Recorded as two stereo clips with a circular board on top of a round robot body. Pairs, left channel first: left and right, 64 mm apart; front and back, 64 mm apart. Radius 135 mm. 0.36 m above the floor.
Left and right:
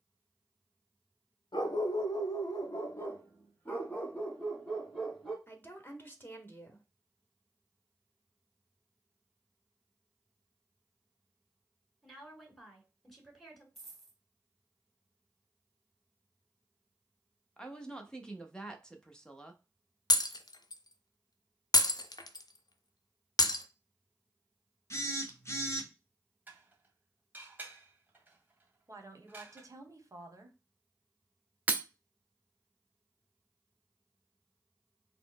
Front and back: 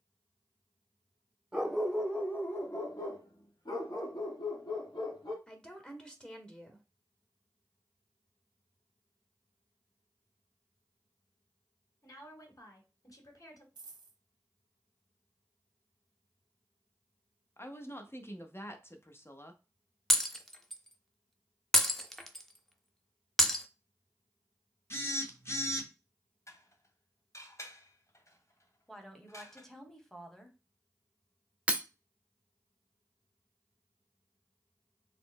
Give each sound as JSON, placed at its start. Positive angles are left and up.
{"t": 1.5, "sound": "a dog barking", "azimuth_deg": 95, "distance_m": 0.7}
{"t": 5.5, "sound": "a woman speaking", "azimuth_deg": 65, "distance_m": 1.2}
{"t": 12.0, "sound": "a woman speaking", "azimuth_deg": 5, "distance_m": 2.5}
{"t": 13.8, "sound": "a dropped coin", "azimuth_deg": 175, "distance_m": 1.1}
{"t": 17.6, "sound": "a woman speaking", "azimuth_deg": 15, "distance_m": 0.9}
{"t": 20.1, "sound": "breaking glass", "azimuth_deg": 85, "distance_m": 0.5}
{"t": 24.9, "sound": "a phone buzzing", "azimuth_deg": 45, "distance_m": 1.0}
{"t": 26.5, "sound": "dishes clattering", "azimuth_deg": -30, "distance_m": 1.2}
{"t": 28.9, "sound": "a woman speaking", "azimuth_deg": -85, "distance_m": 1.3}
{"t": 31.7, "sound": "breaking glass", "azimuth_deg": -130, "distance_m": 0.7}